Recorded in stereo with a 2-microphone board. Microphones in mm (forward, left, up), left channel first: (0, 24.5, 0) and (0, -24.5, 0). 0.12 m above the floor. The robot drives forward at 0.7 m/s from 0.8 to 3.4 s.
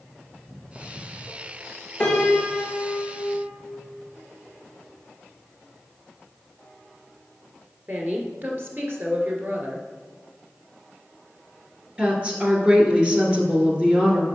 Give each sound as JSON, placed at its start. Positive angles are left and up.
{"t": 0.3, "sound": "footsteps", "side_deg": -10, "distance_m": 2.0}
{"t": 2.0, "sound": "a piano", "side_deg": 20, "distance_m": 2.5}
{"t": 7.9, "sound": "a woman speaking", "side_deg": -45, "distance_m": 1.5}
{"t": 12.0, "sound": "a woman speaking", "side_deg": -20, "distance_m": 1.5}